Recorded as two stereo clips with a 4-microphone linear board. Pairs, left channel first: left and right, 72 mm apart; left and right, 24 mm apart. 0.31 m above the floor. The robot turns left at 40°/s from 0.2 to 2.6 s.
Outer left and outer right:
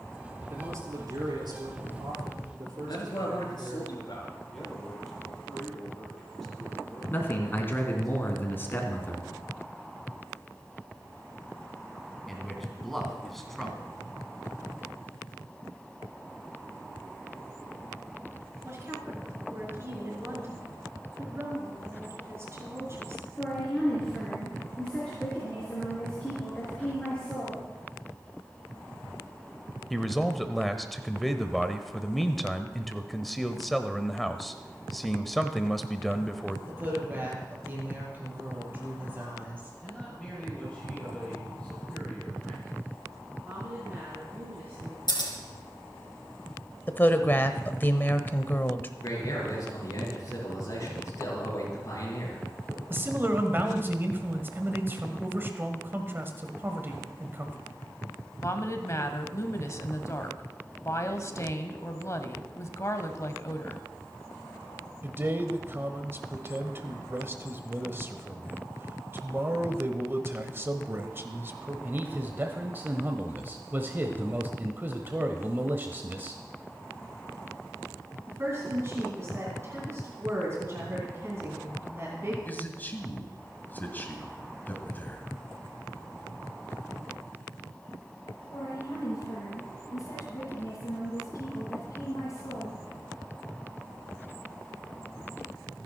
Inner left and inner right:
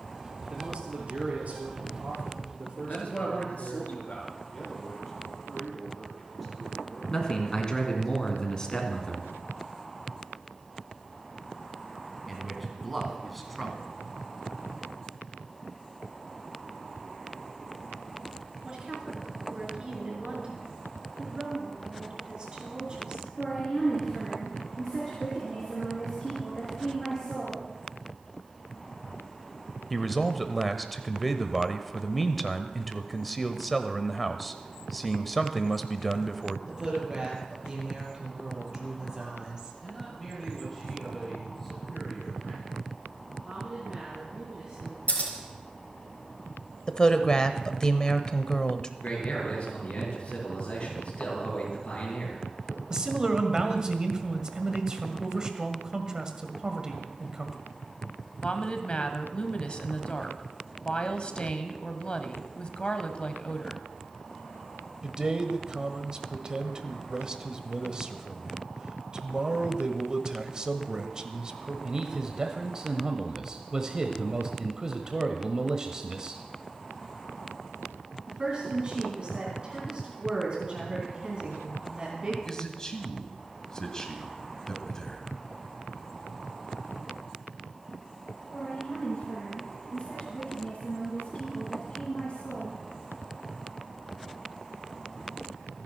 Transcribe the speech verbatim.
Then what's the laborious working hard? That's what I wanted to talk about. Nothing I dreaded more than a stepmother. In which bluff is trouble. What capital were even in London? The Roman world has tumultuous. For I am infirm, and such wickedness among this people doth pain my soul. He resolved at last to convey the body for the meantime into a concealed cellar in the house, seeing something must be done before. The photograph of the American girl drew his eyes, and not merely was she of a superior rank. Prominent matter witnessed. The photograph of the American girl. Great areas on the edge of civilization still await the pioneer. A similar unbalancing influence emanates from overstrong contrasts of poverty and comfort. Vomited matter luminous in the dark, bile stained or bloody, with garlic-like odor. A day the commons pretend to wrest his minister from him. Tomorrow they will attack some branch of his purpose. Beneath his deference and humbleness was hid the most inquisitorial maliciousness. The first in chief is that tempest of words which I heard at Kensington, that big... Is it you, said she, that were there? For I am infirm, and such wickedness among this people that pain my soul.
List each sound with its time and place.
0.5 s a man speaking: 40° right, 5.5 m; by 3.8 s 125° right, 5.5 m
2.8 s a man speaking: 75° left (ahead or behind), 4.5 m
4.5 s a man speaking: 5° left (ahead or behind), 8 m
7.1 s a man speaking: 30° left (ahead or behind), 2.5 m
12.3 s a man speaking: 5° left (ahead or behind), 2.5 m
18.6 s a woman speaking: 35° right (ahead or behind), 5 m
23.4 s a woman speaking: 15° left (ahead or behind), 5 m
29.9 s a man speaking: centre (ahead or behind), 1.0 m
36.7 s a woman speaking: 30° right (ahead or behind), 6.5 m
39.8 s a man speaking: 5° right (ahead or behind), 7.5 m
43.4 s a woman speaking: 30° right (ahead or behind), 4 m
45.1 s scissors: 75° left (ahead or behind), 4 m
46.9 s a woman speaking: 30° left (ahead or behind), 1.0 m
49.0 s a man speaking: 50° left (ahead or behind), 6 m
52.9 s a man speaking: 30° right (ahead or behind), 1.7 m
58.4 s a woman speaking: 45° left (ahead or behind), 1.4 m
65.0 s a man speaking: 35° right (ahead or behind), 1.3 m
71.8 s a man speaking: 30° right (ahead or behind), 1.1 m
78.3 s a woman speaking: 40° right (ahead or behind), 3.5 m
82.5 s a man speaking: 25° left (ahead or behind), 2 m
88.5 s a woman speaking: 45° left (ahead or behind), 8.5 m